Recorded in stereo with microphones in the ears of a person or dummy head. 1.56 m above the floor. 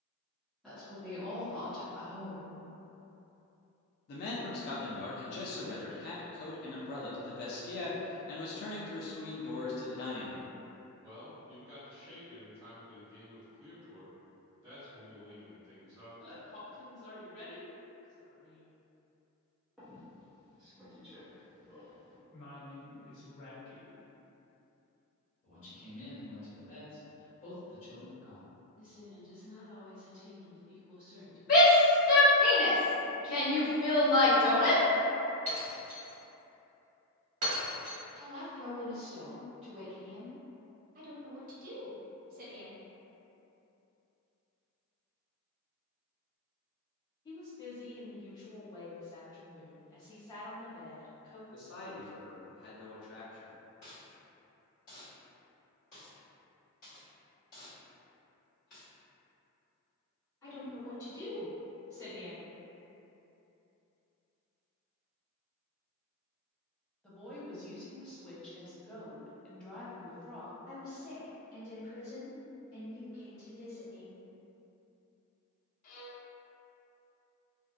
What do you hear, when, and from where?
0.6 s a woman speaking: centre (ahead or behind), 1.1 m
4.1 s a man speaking: 55° left (ahead or behind), 0.5 m
11.0 s a man speaking: 25° right (ahead or behind), 0.8 m
16.2 s a woman speaking: 40° left (ahead or behind), 0.7 m
19.8 s a squeak: 5° right (ahead or behind), 0.7 m
22.3 s a woman speaking: 55° left (ahead or behind), 1.6 m
25.4 s a man speaking: 50° left (ahead or behind), 1.5 m
28.8 s a woman speaking: 50° left (ahead or behind), 1.6 m
31.5 s a shout: 55° left (ahead or behind), 1.0 m
35.5 s breaking glass: 50° right (ahead or behind), 1.3 m
38.1 s a woman speaking: 40° right (ahead or behind), 1.1 m
41.0 s a woman speaking: 55° right (ahead or behind), 0.7 m
47.2 s a woman speaking: 25° left (ahead or behind), 0.7 m
51.5 s a man speaking: 65° left (ahead or behind), 0.6 m
53.8 s a dropped coin: 50° left (ahead or behind), 1.3 m
60.4 s a woman speaking: 20° left (ahead or behind), 1.2 m
67.0 s a woman speaking: 5° left (ahead or behind), 0.7 m
70.7 s a woman speaking: 55° left (ahead or behind), 1.6 m
75.8 s a violin: 45° left (ahead or behind), 0.5 m